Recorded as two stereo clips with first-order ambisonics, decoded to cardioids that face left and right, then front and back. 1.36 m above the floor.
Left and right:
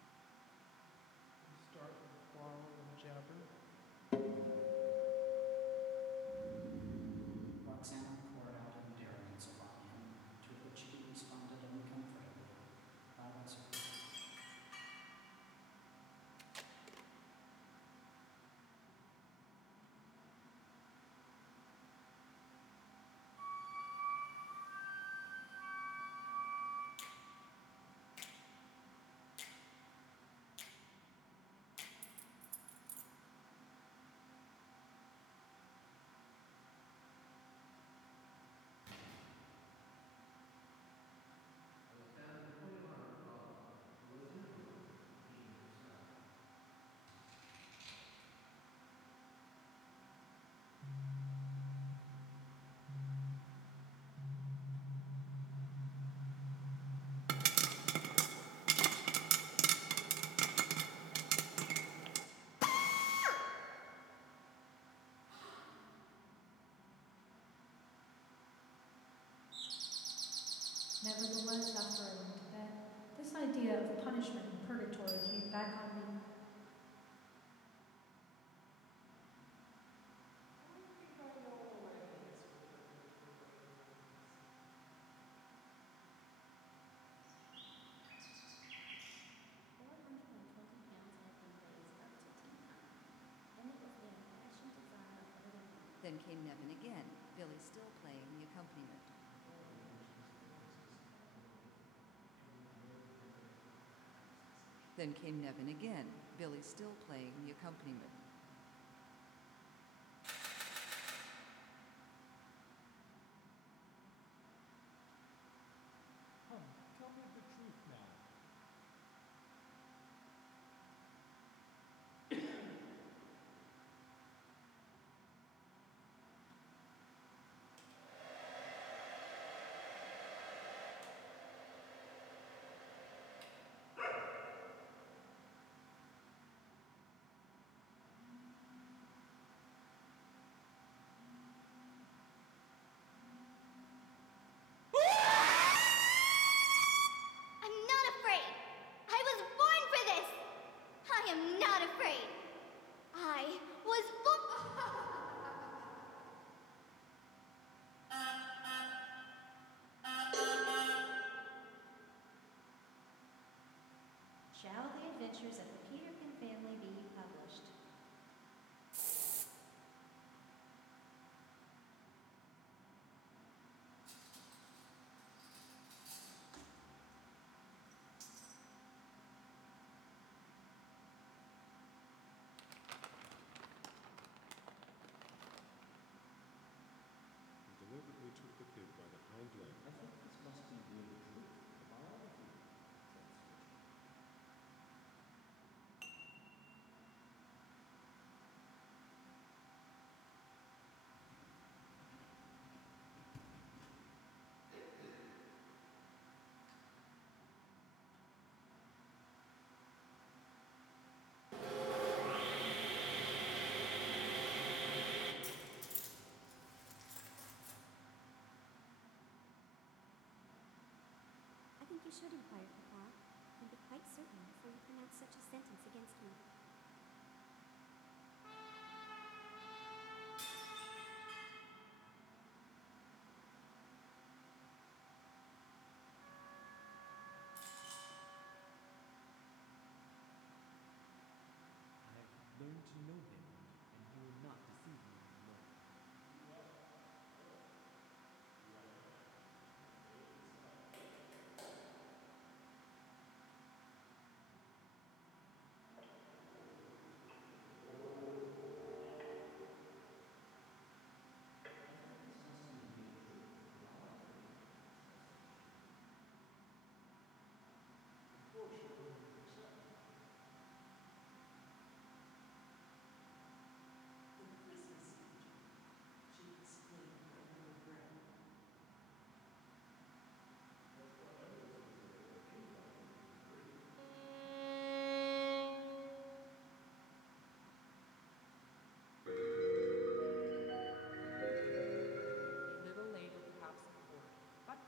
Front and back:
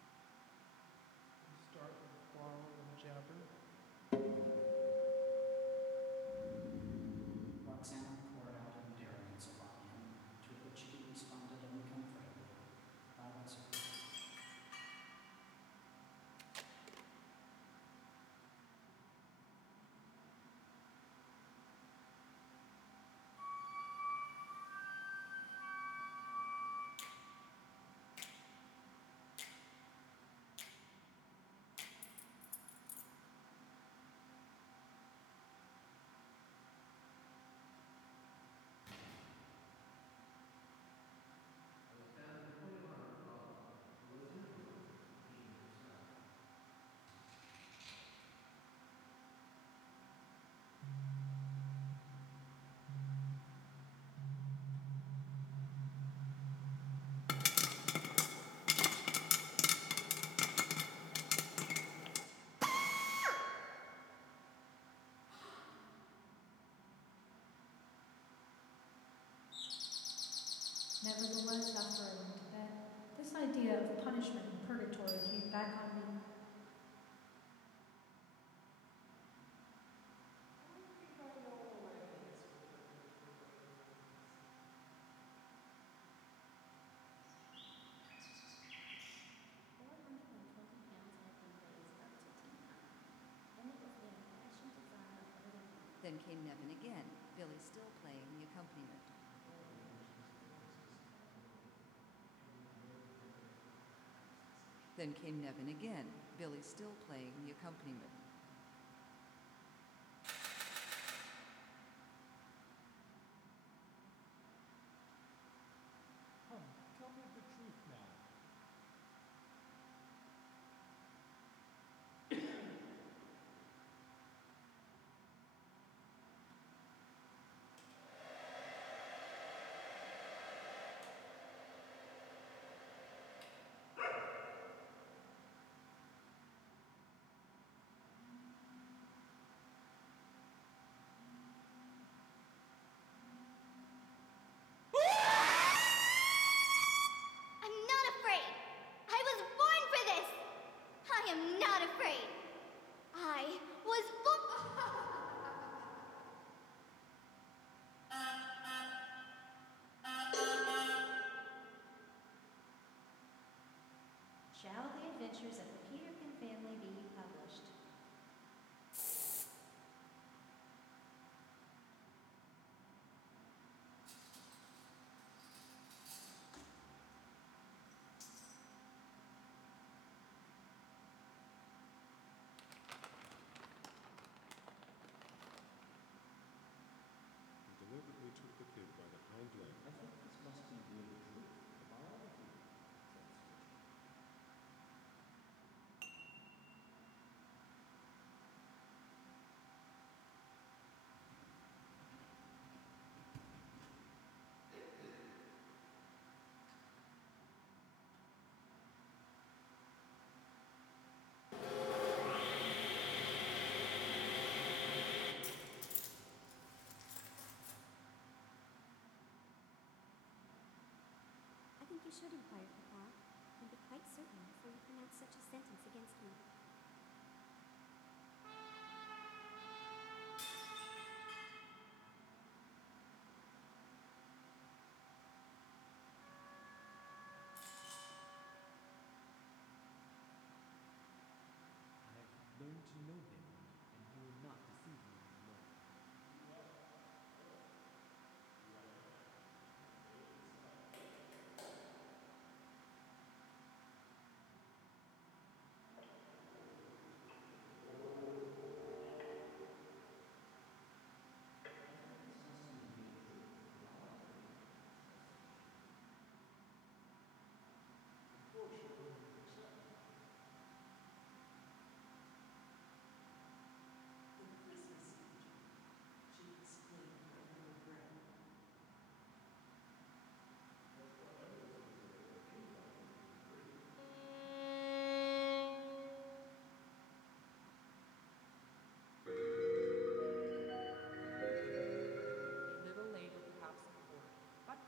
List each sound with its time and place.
1.4 s a woman speaking: 160° right, 1.6 m; by 3.5 s 120° left, 1.2 m
4.1 s a guitar: 45° left, 1.0 m
6.2 s snoring: 30° right, 1.3 m
7.6 s a man speaking: 85° right, 3 m
13.7 s dishes clattering: straight ahead, 3.5 m
16.4 s tape being pulled: 160° right, 0.7 m
23.4 s a flute: 80° right, 4 m
27.0 s a finger snap: 35° left, 0.9 m
32.0 s keys jangling: 50° right, 0.7 m
38.8 s a splash: 80° right, 6 m
41.9 s a man speaking: 50° right, 6.5 m
47.1 s scissors: 110° right, 3.5 m
50.6 s a phone buzzing: 155° right, 3.5 m
57.3 s a pop: 55° right, 0.6 m
62.6 s a drill: 100° left, 1.2 m
65.3 s a gasp: 80° right, 3 m
69.5 s a doorbell: 50° right, 1.2 m
71.0 s a woman speaking: 15° left, 2 m
75.1 s a bicycle bell: 130° right, 5.5 m
80.6 s a woman speaking: 85° right, 6 m
87.2 s a bird: 80° right, 4.5 m
89.8 s a woman speaking: 135° right, 2.5 m
96.0 s a woman speaking: 50° left, 0.7 m
99.2 s a man speaking: 80° right, 6 m
105.0 s a woman speaking: 90° right, 0.5 m
110.2 s a camera shutter: 150° right, 3 m
116.5 s a man speaking: 80° left, 0.7 m
122.3 s a cough: 20° left, 2 m
127.8 s a hair dryer: 70° right, 2.5 m
134.0 s a dog barking: 10° left, 3.5 m
138.1 s a phone buzzing: 55° right, 2.5 m
144.9 s a scream: 115° right, 0.8 m
147.6 s a shout: 60° left, 0.8 m
154.5 s laughter: 10° left, 2 m
158.1 s a car horn: 95° right, 2.5 m
160.3 s a cowbell: 35° right, 5 m
164.5 s a woman speaking: 90° right, 1.9 m
168.9 s a hiss: 75° right, 0.8 m
174.1 s cutlery clinking: 125° right, 6 m
176.5 s keys jangling: 60° right, 1.6 m
182.6 s crumpling: 105° right, 0.7 m
187.7 s a man speaking: 10° left, 0.8 m
189.8 s a man speaking: 40° left, 1.6 m
196.0 s dishes clattering: 170° right, 1.4 m
201.1 s writing: 160° left, 3 m
204.7 s throat clearing: 110° right, 5 m
211.5 s sawing: 35° right, 1.4 m
215.4 s keys jangling: straight ahead, 1.6 m
221.8 s a woman speaking: 60° right, 0.5 m
228.4 s a trumpet: 155° right, 3 m
230.4 s dishes clattering: 40° right, 6 m
236.2 s a flute: 85° right, 0.9 m
237.6 s a clink: 70° right, 4 m
242.0 s a man speaking: 90° right, 0.7 m
246.3 s a man speaking: 25° right, 3 m
250.9 s a clap: 15° right, 6.5 m
256.0 s a squeak: 15° right, 3 m
261.9 s a man speaking: 50° right, 6.5 m
268.3 s a man speaking: 5° right, 4 m
274.4 s a woman speaking: 15° left, 4.5 m
280.9 s a man speaking: 45° right, 6.5 m
284.0 s a violin: 45° right, 0.5 m
289.3 s a piano: 90° right, 4 m
292.7 s a woman speaking: 135° left, 1.2 m